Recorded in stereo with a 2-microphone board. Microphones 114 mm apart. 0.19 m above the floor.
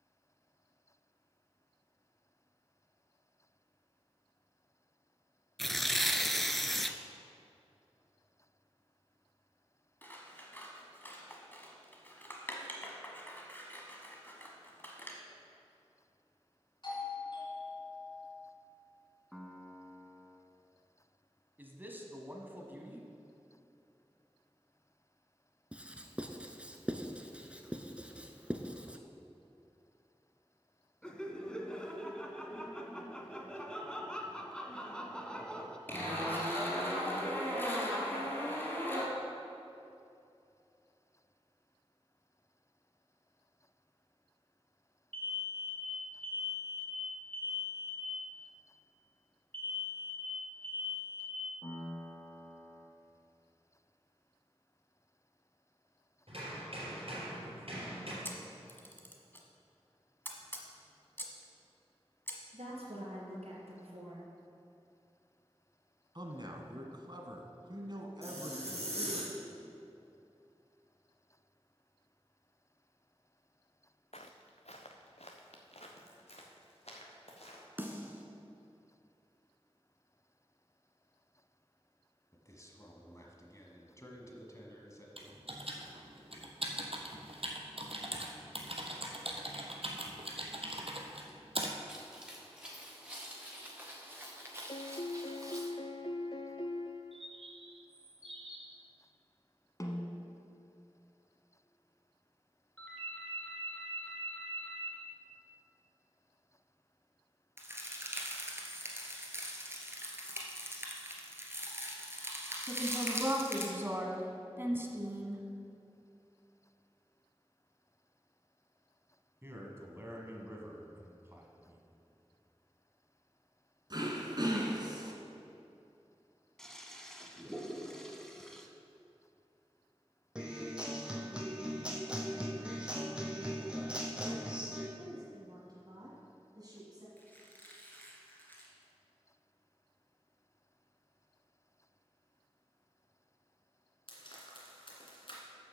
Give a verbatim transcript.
Is this the wonderful beauty? That's what I look at them for. Come now, you're clever. You know everything. This wrong laughed again, turning to the tanner and said, Look until the broth is absorbed, then steam. Here at the Laramie River in Platte. The sheep said.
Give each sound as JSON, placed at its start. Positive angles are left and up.
{"t": 5.6, "sound": "tearing paper", "side_deg": 0, "distance_m": 0.6}
{"t": 10.0, "sound": "scissors", "side_deg": 20, "distance_m": 1.3}
{"t": 16.8, "sound": "a doorbell", "side_deg": 45, "distance_m": 3.0}
{"t": 19.3, "sound": "a piano", "side_deg": 0, "distance_m": 1.0}
{"t": 21.6, "sound": "a man speaking", "side_deg": -20, "distance_m": 1.5}
{"t": 25.7, "sound": "writing", "side_deg": -10, "distance_m": 0.7}
{"t": 31.0, "sound": "laughter", "side_deg": 10, "distance_m": 1.4}
{"t": 35.9, "sound": "a zipper", "side_deg": 15, "distance_m": 2.5}
{"t": 45.1, "sound": "a fire alarm", "side_deg": -55, "distance_m": 3.5}
{"t": 51.6, "sound": "a piano", "side_deg": 60, "distance_m": 3.0}
{"t": 56.3, "sound": "hammering", "side_deg": -60, "distance_m": 4.5}
{"t": 58.2, "sound": "a camera shutter", "side_deg": 20, "distance_m": 1.2}
{"t": 62.5, "sound": "a woman speaking", "side_deg": -70, "distance_m": 4.0}
{"t": 66.2, "sound": "a man speaking", "side_deg": -45, "distance_m": 1.3}
{"t": 68.2, "sound": "a zipper", "side_deg": -80, "distance_m": 4.0}
{"t": 74.1, "sound": "footsteps", "side_deg": 80, "distance_m": 0.9}
{"t": 77.8, "sound": "a snare drum", "side_deg": -20, "distance_m": 1.3}
{"t": 82.3, "sound": "a man speaking", "side_deg": 30, "distance_m": 1.5}
{"t": 85.2, "sound": "typing on a keyboard", "side_deg": -65, "distance_m": 1.4}
{"t": 91.9, "sound": "footsteps", "side_deg": -5, "distance_m": 3.5}
{"t": 94.7, "sound": "a piano", "side_deg": 60, "distance_m": 0.5}
{"t": 97.1, "sound": "a bird", "side_deg": -70, "distance_m": 1.3}
{"t": 99.8, "sound": "a snare drum", "side_deg": 35, "distance_m": 1.2}
{"t": 102.8, "sound": "a ringtone", "side_deg": 15, "distance_m": 2.0}
{"t": 107.6, "sound": "a crack", "side_deg": -25, "distance_m": 1.7}
{"t": 112.7, "sound": "a woman speaking", "side_deg": -20, "distance_m": 1.4}
{"t": 119.4, "sound": "a man speaking", "side_deg": -25, "distance_m": 1.8}
{"t": 123.9, "sound": "throat clearing", "side_deg": -40, "distance_m": 1.4}
{"t": 126.6, "sound": "a toilet flushing", "side_deg": 5, "distance_m": 1.1}
{"t": 130.3, "sound": "a guitar", "side_deg": -10, "distance_m": 1.6}
{"t": 135.0, "sound": "a woman speaking", "side_deg": -40, "distance_m": 1.7}
{"t": 137.2, "sound": "a squeak", "side_deg": 15, "distance_m": 2.0}
{"t": 144.1, "sound": "frying", "side_deg": 55, "distance_m": 2.5}